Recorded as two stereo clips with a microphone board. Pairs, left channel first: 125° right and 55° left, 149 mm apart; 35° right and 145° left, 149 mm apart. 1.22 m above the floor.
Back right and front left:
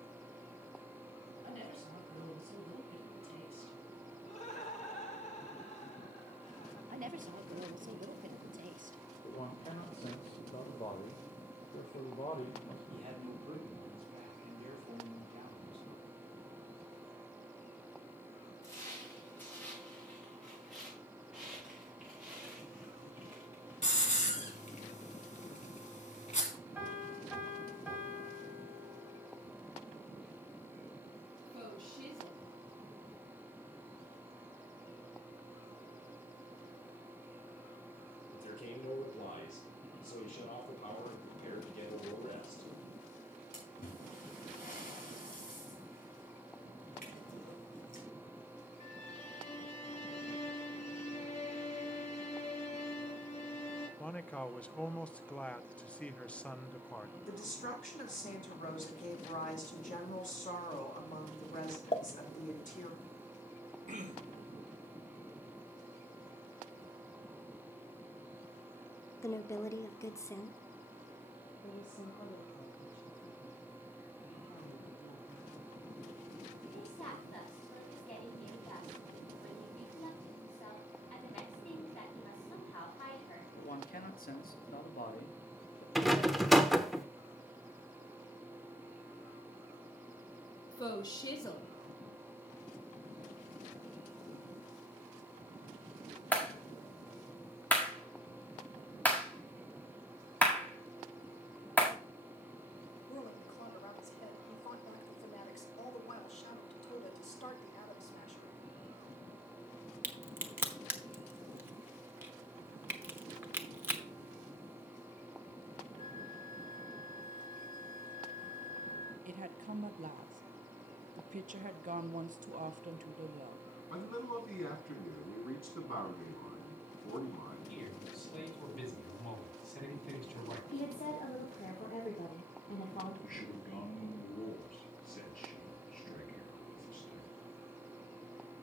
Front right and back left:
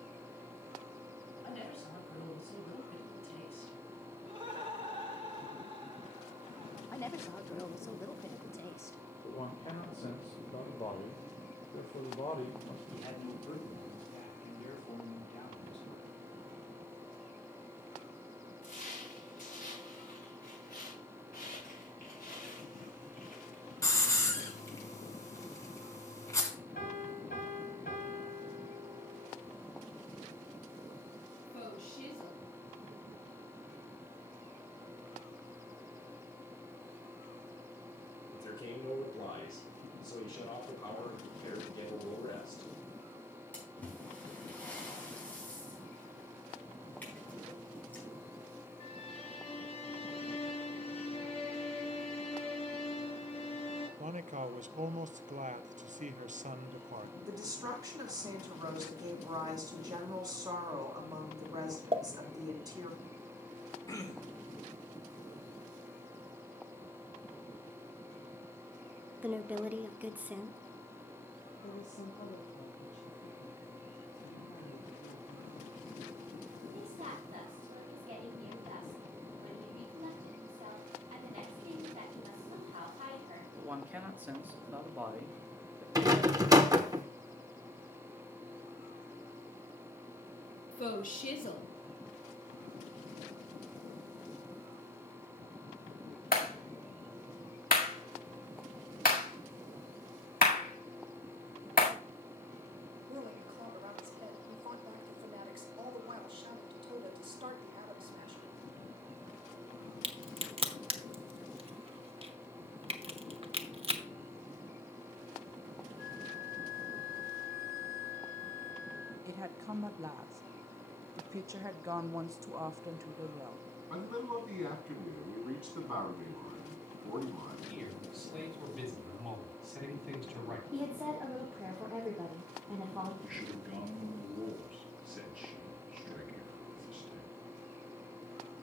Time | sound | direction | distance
1.4 | a woman speaking | 10° left | 7.5 m
4.2 | laughter | 160° right | 2.5 m
6.9 | a woman speaking | 35° left | 0.9 m
9.2 | a man speaking | 80° right | 1.3 m
12.9 | a man speaking | 5° left | 6.5 m
18.6 | footsteps | 55° right | 4.5 m
23.8 | a hiss | 100° right | 2 m
26.8 | a piano | 20° right | 7.5 m
31.4 | a woman speaking | straight ahead | 6.5 m
38.3 | a man speaking | 95° right | 3 m
43.5 | a splash | 115° right | 4.5 m
48.8 | a violin | 80° right | 1.4 m
54.0 | a man speaking | 155° left | 0.5 m
57.3 | a woman speaking | 150° right | 3 m
61.9 | a pop | 170° right | 0.8 m
63.9 | throat clearing | 30° left | 1.5 m
69.2 | a woman speaking | 155° right | 0.6 m
71.6 | a woman speaking | 65° right | 1.7 m
76.7 | a woman speaking | 165° right | 3 m
83.6 | a man speaking | 135° right | 1.3 m
86.0 | a rattle | 145° left | 0.9 m
90.7 | a woman speaking | 60° right | 2 m
96.3 | a clap | 45° right | 1.8 m
103.1 | a woman speaking | 160° right | 3 m
110.0 | a crack | 125° left | 1.0 m
116.0 | a flute | 25° right | 6.5 m
119.2 | a woman speaking | 75° left | 0.5 m
123.9 | a man speaking | 130° right | 7.5 m
127.7 | a man speaking | 125° right | 7.5 m
130.7 | a woman speaking | 135° right | 2 m
133.2 | a man speaking | 130° right | 7 m